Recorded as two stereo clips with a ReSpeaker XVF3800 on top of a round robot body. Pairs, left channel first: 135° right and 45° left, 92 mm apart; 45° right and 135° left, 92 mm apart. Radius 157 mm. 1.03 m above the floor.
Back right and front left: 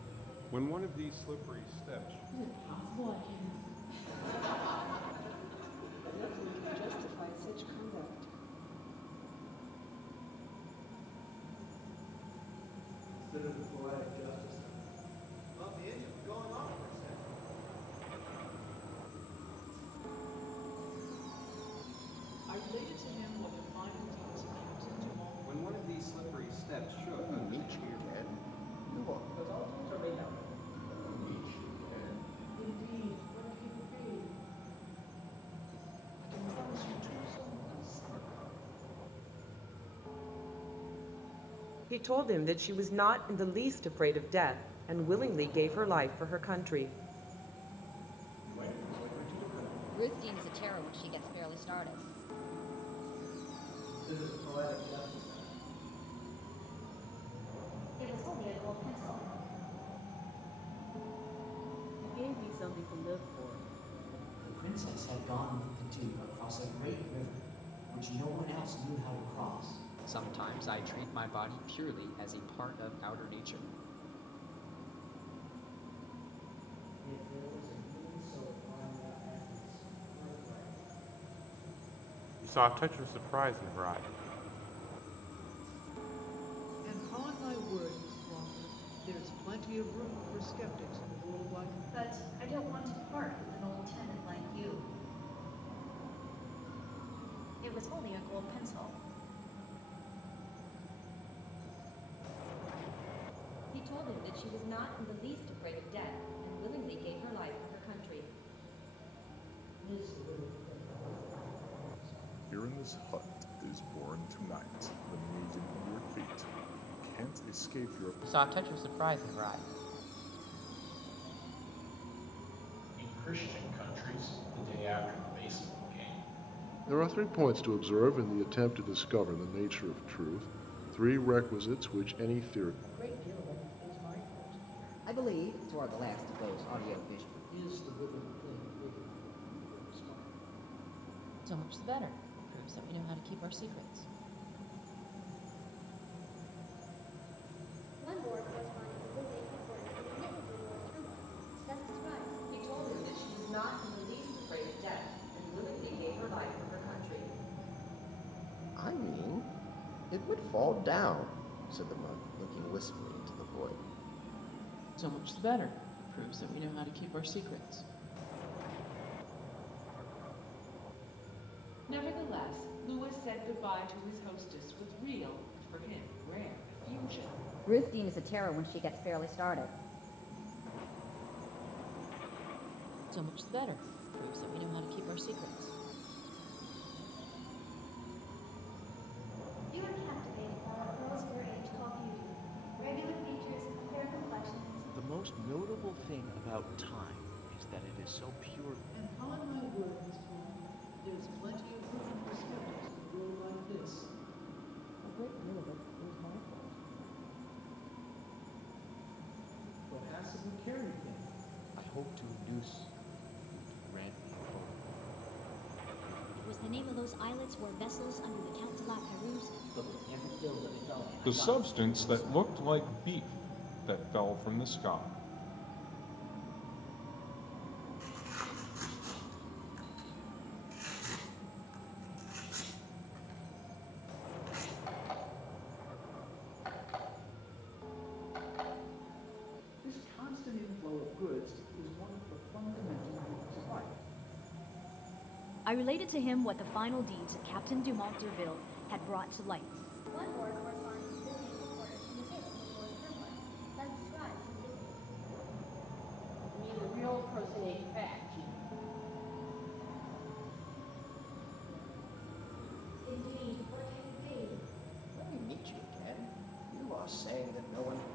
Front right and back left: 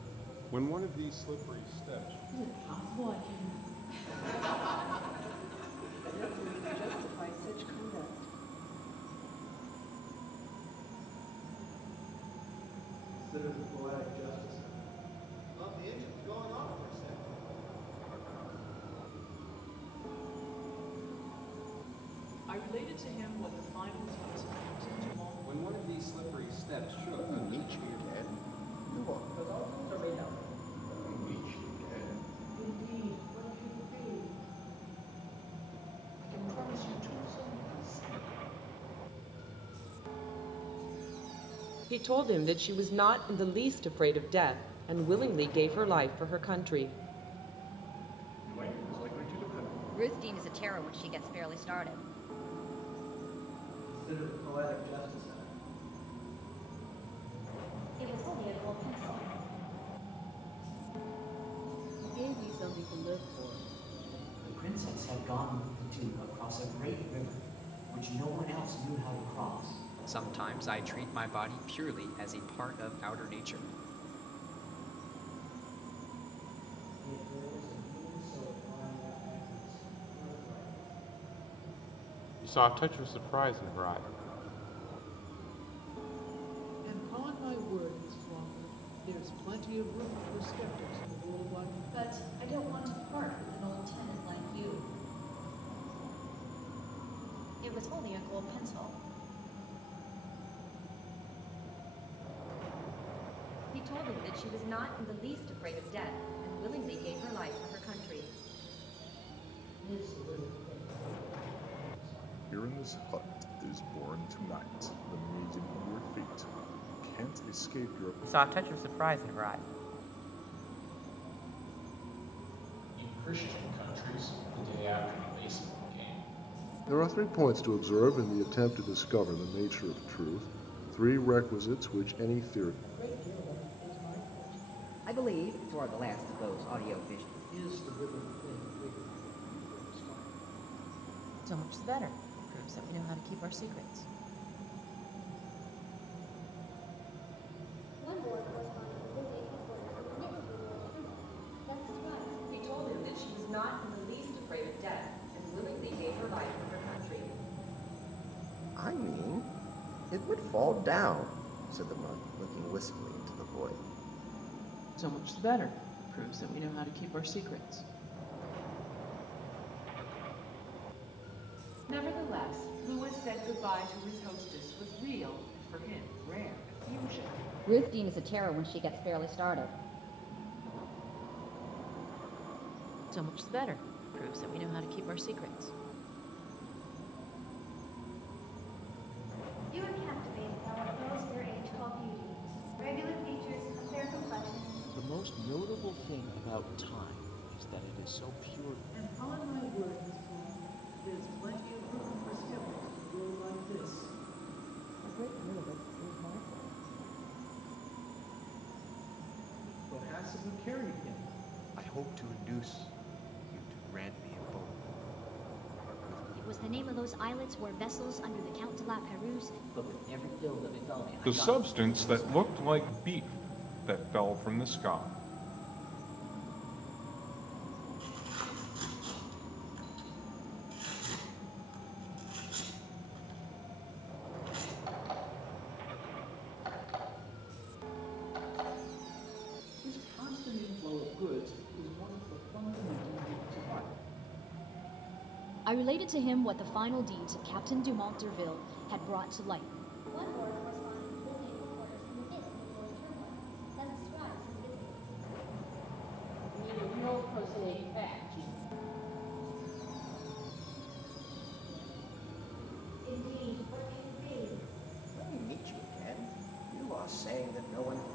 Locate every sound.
0.5 s a man speaking: 90° left, 0.5 m; by 2.2 s 125° left, 1.6 m
2.3 s a woman speaking: 150° right, 3 m
3.9 s laughter: 135° right, 6 m
6.0 s a woman speaking: 110° right, 4 m
13.0 s a man speaking: straight behind, 9 m
15.6 s a man speaking: 165° left, 6 m
22.5 s a woman speaking: 120° right, 4.5 m
25.5 s a man speaking: 165° left, 3 m
27.1 s a man speaking: 85° right, 1.2 m
29.3 s a man speaking: 175° right, 7 m
30.9 s a man speaking: 100° right, 7 m
32.6 s a woman speaking: straight behind, 3.5 m
36.2 s a woman speaking: 170° right, 5.5 m
41.9 s a woman speaking: 105° left, 0.6 m
48.5 s a man speaking: 120° right, 8.5 m
50.0 s a woman speaking: 150° right, 0.9 m
53.7 s a man speaking: 165° right, 9 m
58.0 s a woman speaking: 165° left, 3 m
62.0 s a woman speaking: 150° left, 0.6 m
64.4 s a man speaking: 160° right, 9 m
70.1 s a man speaking: 135° right, 1.2 m
77.0 s a man speaking: 170° left, 4 m
82.4 s a man speaking: 20° right, 0.6 m
86.8 s a woman speaking: 140° left, 1.4 m
91.9 s a woman speaking: 150° left, 5.5 m
97.6 s a woman speaking: 165° left, 2 m
103.7 s a woman speaking: 140° right, 2 m
109.7 s a man speaking: 130° right, 8 m
112.5 s a man speaking: 85° right, 0.8 m
118.2 s a man speaking: 70° left, 0.6 m
123.0 s a man speaking: 155° left, 6 m
126.9 s a man speaking: 30° right, 0.7 m
132.8 s a man speaking: 50° right, 2.5 m
135.1 s a man speaking: 105° right, 1.1 m
137.3 s a man speaking: 120° right, 3 m
141.5 s a woman speaking: 80° left, 0.6 m
148.0 s a woman speaking: 40° right, 4 m
152.5 s a woman speaking: 175° right, 8.5 m
158.8 s a man speaking: 170° right, 0.8 m
165.0 s a woman speaking: 95° right, 1.3 m
171.9 s a woman speaking: 165° right, 3 m
177.7 s a woman speaking: 165° left, 0.6 m
183.1 s a woman speaking: 55° left, 0.5 m
189.7 s a woman speaking: 150° right, 8 m
194.9 s a man speaking: 30° right, 0.6 m
198.9 s a woman speaking: 100° right, 7.5 m
205.0 s a man speaking: 175° right, 0.9 m
209.9 s a man speaking: 120° right, 2 m
211.8 s a man speaking: 140° right, 1.0 m
216.4 s a woman speaking: 145° right, 0.8 m
219.8 s a man speaking: 115° right, 3 m
221.2 s a man speaking: 150° right, 0.9 m
228.0 s tearing paper: 115° left, 1.9 m
234.9 s an alarm clock: 165° left, 4.5 m
239.8 s a man speaking: 155° left, 1.7 m
245.7 s a woman speaking: 155° left, 0.7 m
250.1 s a woman speaking: 145° left, 5.5 m
256.5 s a woman speaking: 75° right, 3 m
263.0 s a woman speaking: 165° right, 9 m
265.1 s a man speaking: 100° right, 2.5 m